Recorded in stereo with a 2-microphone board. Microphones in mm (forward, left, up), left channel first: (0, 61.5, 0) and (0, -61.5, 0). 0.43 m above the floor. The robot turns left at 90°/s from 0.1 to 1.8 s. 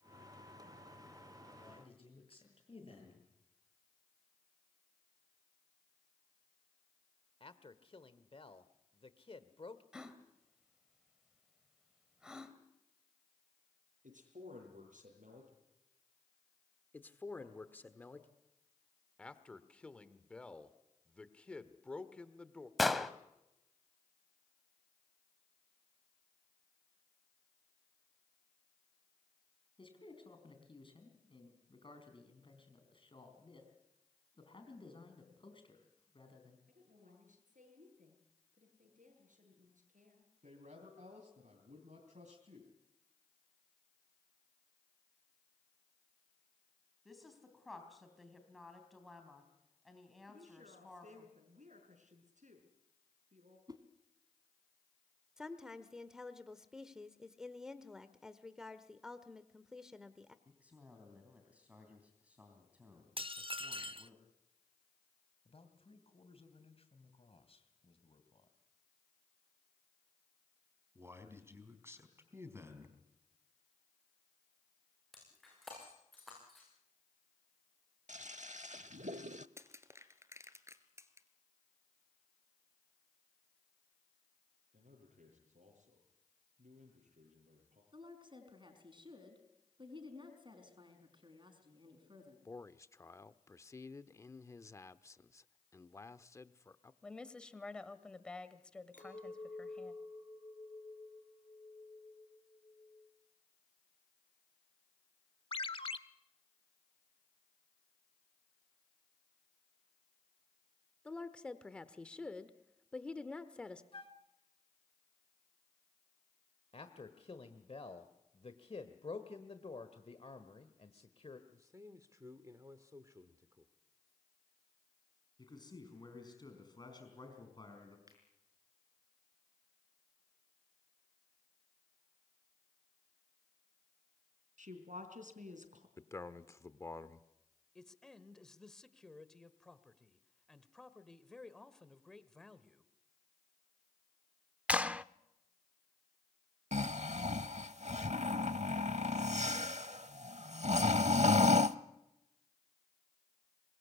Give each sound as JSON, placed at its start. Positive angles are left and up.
{"t": 1.6, "sound": "a man speaking", "side_deg": 25, "distance_m": 9.0}
{"t": 7.4, "sound": "a man speaking", "side_deg": 45, "distance_m": 1.4}
{"t": 9.9, "sound": "a gasp", "side_deg": -5, "distance_m": 2.0}
{"t": 14.0, "sound": "a man speaking", "side_deg": -80, "distance_m": 9.5}
{"t": 16.9, "sound": "a man speaking", "side_deg": 15, "distance_m": 1.3}
{"t": 19.2, "sound": "a man speaking", "side_deg": 10, "distance_m": 1.5}
{"t": 22.8, "sound": "an explosion", "side_deg": 0, "distance_m": 1.0}
{"t": 29.8, "sound": "a man speaking", "side_deg": 40, "distance_m": 4.5}
{"t": 36.7, "sound": "a woman speaking", "side_deg": -80, "distance_m": 9.0}
{"t": 40.4, "sound": "a man speaking", "side_deg": -70, "distance_m": 3.5}
{"t": 47.0, "sound": "a woman speaking", "side_deg": 0, "distance_m": 3.5}
{"t": 50.3, "sound": "a woman speaking", "side_deg": -75, "distance_m": 5.5}
{"t": 53.7, "sound": "a whoosh", "side_deg": -30, "distance_m": 1.6}
{"t": 55.4, "sound": "a woman speaking", "side_deg": -5, "distance_m": 1.2}
{"t": 60.5, "sound": "a man speaking", "side_deg": -10, "distance_m": 3.0}
{"t": 63.2, "sound": "dishes clattering", "side_deg": -45, "distance_m": 0.6}
{"t": 65.5, "sound": "a man speaking", "side_deg": 50, "distance_m": 3.0}
{"t": 71.0, "sound": "a man speaking", "side_deg": -20, "distance_m": 4.0}
{"t": 75.1, "sound": "breaking glass", "side_deg": 0, "distance_m": 9.5}
{"t": 78.1, "sound": "a toilet flushing", "side_deg": -65, "distance_m": 0.7}
{"t": 79.6, "sound": "crushing", "side_deg": -20, "distance_m": 1.6}
{"t": 84.7, "sound": "a man speaking", "side_deg": -85, "distance_m": 7.5}
{"t": 87.9, "sound": "a woman speaking", "side_deg": -35, "distance_m": 5.0}
{"t": 92.5, "sound": "a man speaking", "side_deg": 25, "distance_m": 0.8}
{"t": 97.0, "sound": "a woman speaking", "side_deg": 10, "distance_m": 1.6}
{"t": 98.9, "sound": "a clink", "side_deg": 85, "distance_m": 5.0}
{"t": 105.5, "sound": "a ringtone", "side_deg": 45, "distance_m": 0.8}
{"t": 111.0, "sound": "a woman speaking", "side_deg": 10, "distance_m": 1.0}
{"t": 113.9, "sound": "a flute", "side_deg": 45, "distance_m": 1.6}
{"t": 116.7, "sound": "a man speaking", "side_deg": 50, "distance_m": 1.4}
{"t": 121.5, "sound": "a man speaking", "side_deg": -25, "distance_m": 1.3}
{"t": 125.4, "sound": "a man speaking", "side_deg": 35, "distance_m": 5.0}
{"t": 128.1, "sound": "a finger snap", "side_deg": -30, "distance_m": 5.5}
{"t": 134.6, "sound": "a woman speaking", "side_deg": -75, "distance_m": 3.5}
{"t": 136.0, "sound": "a man speaking", "side_deg": 25, "distance_m": 1.0}
{"t": 137.8, "sound": "a man speaking", "side_deg": 5, "distance_m": 1.4}
{"t": 144.7, "sound": "a clap", "side_deg": -10, "distance_m": 0.5}
{"t": 146.7, "sound": "snoring", "side_deg": -60, "distance_m": 0.8}